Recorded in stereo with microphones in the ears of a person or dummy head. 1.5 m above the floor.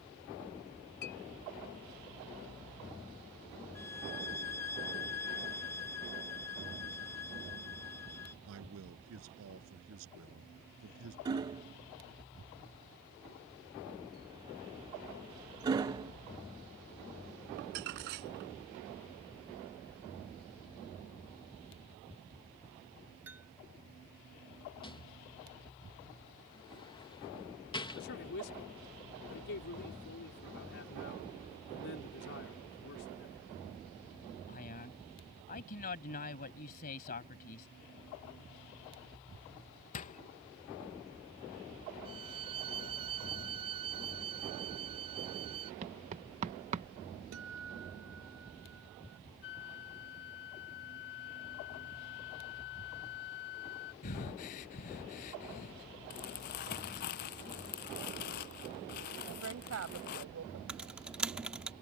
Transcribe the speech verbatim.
My will is all for his will, for his will. Whiskey, but it gave relief only for about half an hour, and then the desire was worse than ever. Ion, I cannot deny what you say, Socrates. Tablet.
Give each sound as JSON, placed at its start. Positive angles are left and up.
{"t": 1.0, "sound": "a clink", "side_deg": 60}
{"t": 3.8, "sound": "a violin", "side_deg": 10}
{"t": 8.4, "sound": "a man speaking", "side_deg": -80}
{"t": 11.2, "sound": "hammering", "side_deg": -20}
{"t": 17.6, "sound": "crumpling", "side_deg": -55}
{"t": 23.3, "sound": "a bell", "side_deg": -10}
{"t": 24.8, "sound": "a rattle", "side_deg": 20}
{"t": 27.9, "sound": "a man speaking", "side_deg": 60}
{"t": 34.5, "sound": "a man speaking", "side_deg": 45}
{"t": 39.9, "sound": "a door slam", "side_deg": 35}
{"t": 42.0, "sound": "a violin", "side_deg": -30}
{"t": 45.8, "sound": "knocking", "side_deg": -40}
{"t": 47.3, "sound": "a guitar", "side_deg": -85}
{"t": 49.4, "sound": "a flute", "side_deg": 65}
{"t": 54.0, "sound": "breathing", "side_deg": 35}
{"t": 56.1, "sound": "crumpling", "side_deg": 45}
{"t": 59.2, "sound": "a woman speaking", "side_deg": -85}
{"t": 60.7, "sound": "typing on a keyboard", "side_deg": -5}